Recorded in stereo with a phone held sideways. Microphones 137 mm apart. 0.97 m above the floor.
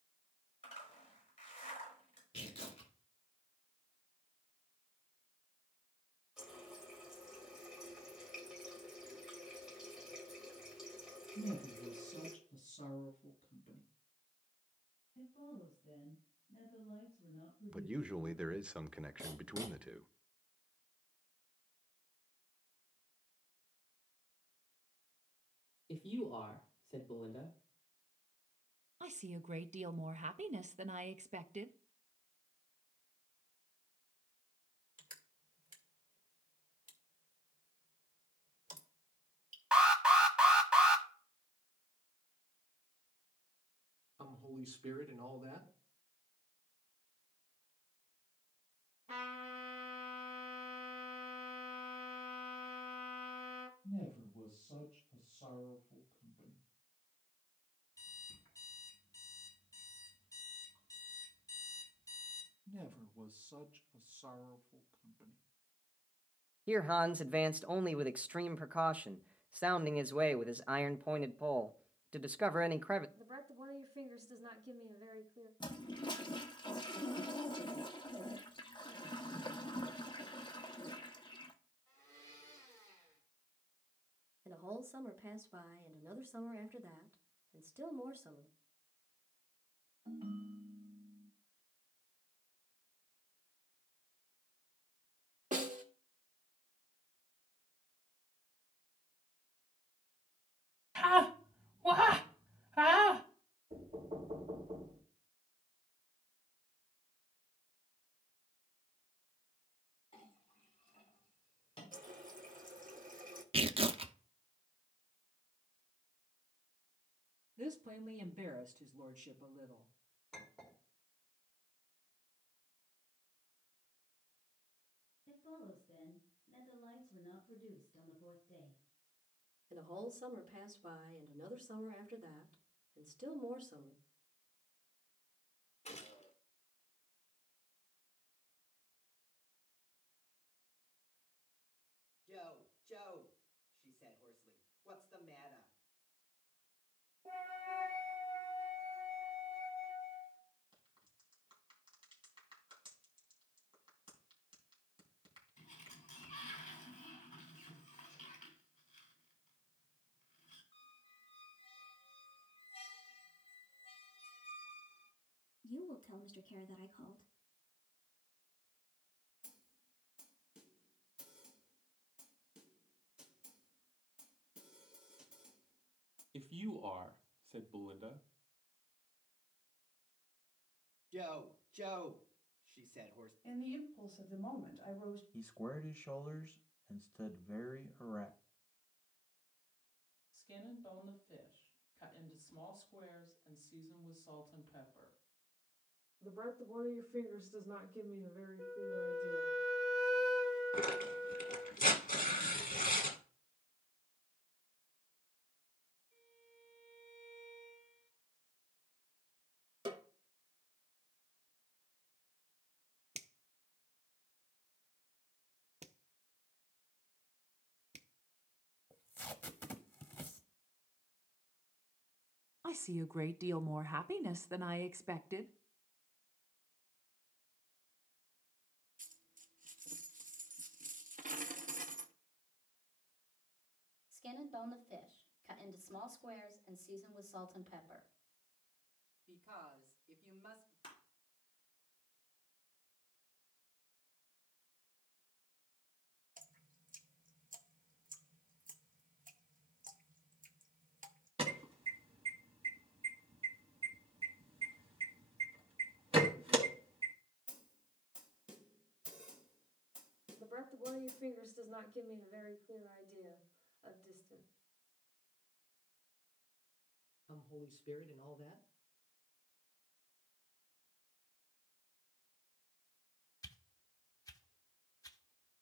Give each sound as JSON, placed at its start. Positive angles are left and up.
{"t": 0.6, "sound": "a zipper", "side_deg": 50, "distance_m": 6.0}
{"t": 2.3, "sound": "tearing paper", "side_deg": 45, "distance_m": 3.0}
{"t": 6.4, "sound": "a running tap", "side_deg": -5, "distance_m": 3.5}
{"t": 11.3, "sound": "a woman speaking", "side_deg": 65, "distance_m": 6.0}
{"t": 15.2, "sound": "a woman speaking", "side_deg": 60, "distance_m": 6.0}
{"t": 17.7, "sound": "a man speaking", "side_deg": -10, "distance_m": 0.5}
{"t": 19.2, "sound": "writing", "side_deg": -25, "distance_m": 2.5}
{"t": 25.9, "sound": "a man speaking", "side_deg": 40, "distance_m": 2.0}
{"t": 29.0, "sound": "a woman speaking", "side_deg": -60, "distance_m": 0.6}
{"t": 35.0, "sound": "crushing", "side_deg": -70, "distance_m": 1.9}
{"t": 39.7, "sound": "an alarm", "side_deg": -5, "distance_m": 1.2}
{"t": 44.2, "sound": "a man speaking", "side_deg": -50, "distance_m": 2.0}
{"t": 49.1, "sound": "a trumpet", "side_deg": -55, "distance_m": 2.5}
{"t": 53.8, "sound": "a woman speaking", "side_deg": 55, "distance_m": 5.0}
{"t": 58.0, "sound": "an alarm clock", "side_deg": 25, "distance_m": 6.0}
{"t": 62.7, "sound": "a woman speaking", "side_deg": -10, "distance_m": 1.1}
{"t": 66.7, "sound": "a man speaking", "side_deg": -10, "distance_m": 0.5}
{"t": 73.2, "sound": "a woman speaking", "side_deg": -50, "distance_m": 1.9}
{"t": 75.6, "sound": "a toilet flushing", "side_deg": 35, "distance_m": 0.9}
{"t": 81.9, "sound": "a blender", "side_deg": 25, "distance_m": 5.0}
{"t": 84.5, "sound": "a woman speaking", "side_deg": -15, "distance_m": 1.1}
{"t": 90.0, "sound": "a ringtone", "side_deg": -50, "distance_m": 1.6}
{"t": 95.5, "sound": "a snare drum", "side_deg": -70, "distance_m": 1.7}
{"t": 101.0, "sound": "a scream", "side_deg": -25, "distance_m": 1.0}
{"t": 103.7, "sound": "knocking", "side_deg": -55, "distance_m": 3.5}
{"t": 110.1, "sound": "a clink", "side_deg": 45, "distance_m": 4.5}
{"t": 111.9, "sound": "a running tap", "side_deg": -80, "distance_m": 1.1}
{"t": 113.5, "sound": "tearing paper", "side_deg": -45, "distance_m": 0.6}
{"t": 117.6, "sound": "a woman speaking", "side_deg": -65, "distance_m": 1.6}
{"t": 120.3, "sound": "a clink", "side_deg": 5, "distance_m": 4.0}
{"t": 125.3, "sound": "a woman speaking", "side_deg": 65, "distance_m": 5.0}
{"t": 129.7, "sound": "a woman speaking", "side_deg": -70, "distance_m": 2.0}
{"t": 135.8, "sound": "a gunshot", "side_deg": 55, "distance_m": 1.7}
{"t": 142.3, "sound": "a man speaking", "side_deg": 5, "distance_m": 3.0}
{"t": 147.2, "sound": "a flute", "side_deg": -55, "distance_m": 3.0}
{"t": 150.7, "sound": "a crack", "side_deg": -40, "distance_m": 3.0}
{"t": 155.6, "sound": "a sliding door", "side_deg": 65, "distance_m": 2.5}
{"t": 160.7, "sound": "a squeak", "side_deg": 45, "distance_m": 0.6}
{"t": 165.6, "sound": "a woman speaking", "side_deg": 70, "distance_m": 1.6}
{"t": 169.4, "sound": "a snare drum", "side_deg": -5, "distance_m": 1.5}
{"t": 176.3, "sound": "a man speaking", "side_deg": -45, "distance_m": 1.0}
{"t": 181.1, "sound": "a man speaking", "side_deg": -75, "distance_m": 1.5}
{"t": 183.4, "sound": "a woman speaking", "side_deg": 35, "distance_m": 5.5}
{"t": 185.3, "sound": "a man speaking", "side_deg": 5, "distance_m": 0.7}
{"t": 190.3, "sound": "a woman speaking", "side_deg": 30, "distance_m": 5.5}
{"t": 196.2, "sound": "a woman speaking", "side_deg": -20, "distance_m": 2.0}
{"t": 198.6, "sound": "a flute", "side_deg": -5, "distance_m": 0.6}
{"t": 200.7, "sound": "tearing paper", "side_deg": 85, "distance_m": 1.5}
{"t": 206.1, "sound": "a violin", "side_deg": 65, "distance_m": 5.5}
{"t": 209.8, "sound": "a snare drum", "side_deg": -40, "distance_m": 1.8}
{"t": 213.2, "sound": "a finger snap", "side_deg": -55, "distance_m": 0.6}
{"t": 218.9, "sound": "tape being pulled", "side_deg": 10, "distance_m": 0.9}
{"t": 222.6, "sound": "a woman speaking", "side_deg": -20, "distance_m": 0.6}
{"t": 229.0, "sound": "a dropped coin", "side_deg": -75, "distance_m": 0.7}
{"t": 234.1, "sound": "a woman speaking", "side_deg": -70, "distance_m": 2.5}
{"t": 239.3, "sound": "a woman speaking", "side_deg": -75, "distance_m": 2.0}
{"t": 240.8, "sound": "crushing", "side_deg": 40, "distance_m": 4.5}
{"t": 246.4, "sound": "dripping", "side_deg": -80, "distance_m": 0.7}
{"t": 251.4, "sound": "an alarm", "side_deg": -45, "distance_m": 1.8}
{"t": 257.5, "sound": "a snare drum", "side_deg": -5, "distance_m": 1.6}
{"t": 260.4, "sound": "a woman speaking", "side_deg": -50, "distance_m": 2.5}
{"t": 267.3, "sound": "a man speaking", "side_deg": 70, "distance_m": 2.5}
{"t": 273.4, "sound": "a whoosh", "side_deg": 25, "distance_m": 0.6}